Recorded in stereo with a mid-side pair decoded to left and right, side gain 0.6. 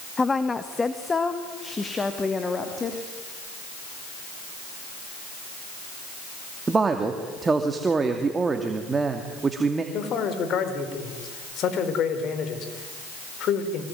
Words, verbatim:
Have I not said so? She sharply interrupted. The Bible tells the story of the origin of man, which we may... So far as regards these things, such are the great advantages proved in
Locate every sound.
0.2 s a woman speaking: 20° left, 1.3 m; by 3.0 s 25° left, 3.5 m
6.7 s a woman speaking: 25° right, 2.5 m
9.9 s a man speaking: 55° left, 4.5 m